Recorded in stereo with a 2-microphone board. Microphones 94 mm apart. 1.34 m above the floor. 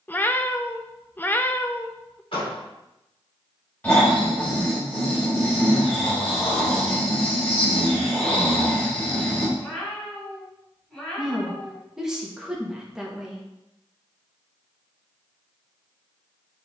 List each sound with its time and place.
0.1 s a cat meowing: 20° left (ahead or behind), 0.5 m
2.3 s a door slam: 60° left (ahead or behind), 4 m
3.8 s snoring: 20° left (ahead or behind), 4.5 m
9.6 s a cat meowing: 10° left (ahead or behind), 3 m
11.2 s a woman speaking: 5° right (ahead or behind), 1.8 m